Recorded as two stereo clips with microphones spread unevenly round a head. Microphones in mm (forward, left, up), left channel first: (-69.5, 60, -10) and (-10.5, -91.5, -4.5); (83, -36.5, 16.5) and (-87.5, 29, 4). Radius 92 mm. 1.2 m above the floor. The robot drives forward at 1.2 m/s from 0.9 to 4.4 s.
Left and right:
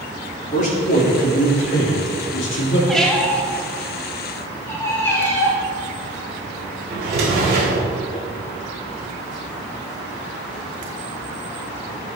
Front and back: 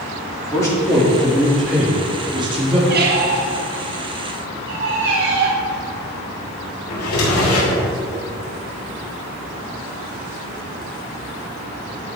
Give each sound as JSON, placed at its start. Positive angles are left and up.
{"t": 0.5, "sound": "a man speaking", "azimuth_deg": 55, "distance_m": 3.0}
{"t": 2.9, "sound": "a squeak", "azimuth_deg": -160, "distance_m": 1.1}
{"t": 6.9, "sound": "a drawer", "azimuth_deg": -25, "distance_m": 2.5}